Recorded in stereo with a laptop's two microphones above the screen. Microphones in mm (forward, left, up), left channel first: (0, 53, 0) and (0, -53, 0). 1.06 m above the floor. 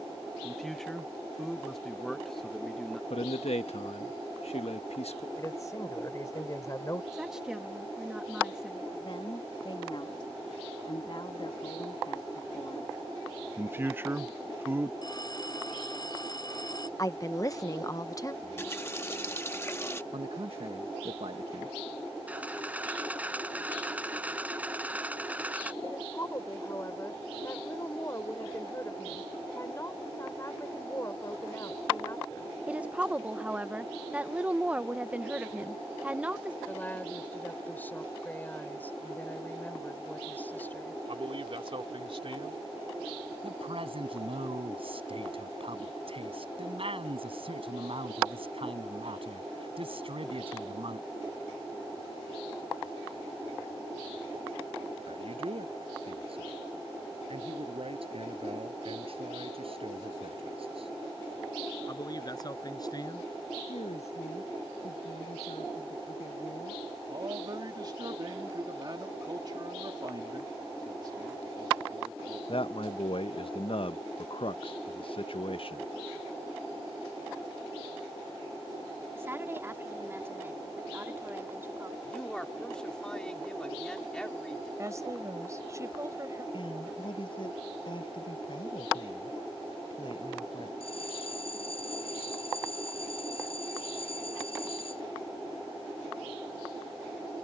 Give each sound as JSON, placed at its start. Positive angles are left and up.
{"t": 0.4, "sound": "a man speaking", "side_deg": 5}
{"t": 3.1, "sound": "a man speaking", "side_deg": 75}
{"t": 5.4, "sound": "a man speaking", "side_deg": 30}
{"t": 7.1, "sound": "a woman speaking", "side_deg": -5}
{"t": 8.9, "sound": "a woman speaking", "side_deg": 50}
{"t": 13.6, "sound": "a man speaking", "side_deg": -20}
{"t": 15.0, "sound": "a bell", "side_deg": 40}
{"t": 17.0, "sound": "a woman speaking", "side_deg": 35}
{"t": 18.4, "sound": "a running tap", "side_deg": 25}
{"t": 20.1, "sound": "a man speaking", "side_deg": -60}
{"t": 22.3, "sound": "a camera shutter", "side_deg": -15}
{"t": 25.8, "sound": "a woman speaking", "side_deg": 30}
{"t": 32.7, "sound": "a woman speaking", "side_deg": -15}
{"t": 36.7, "sound": "a woman speaking", "side_deg": 15}
{"t": 41.0, "sound": "a man speaking", "side_deg": -60}
{"t": 43.4, "sound": "a man speaking", "side_deg": -60}
{"t": 55.1, "sound": "a man speaking", "side_deg": -60}
{"t": 61.8, "sound": "a man speaking", "side_deg": 40}
{"t": 63.7, "sound": "a woman speaking", "side_deg": 80}
{"t": 67.1, "sound": "a man speaking", "side_deg": -40}
{"t": 72.5, "sound": "a man speaking", "side_deg": 60}
{"t": 79.2, "sound": "a woman speaking", "side_deg": -20}
{"t": 82.0, "sound": "a man speaking", "side_deg": 5}
{"t": 84.8, "sound": "a woman speaking", "side_deg": -30}
{"t": 86.5, "sound": "a woman speaking", "side_deg": 50}
{"t": 90.8, "sound": "a bell", "side_deg": 60}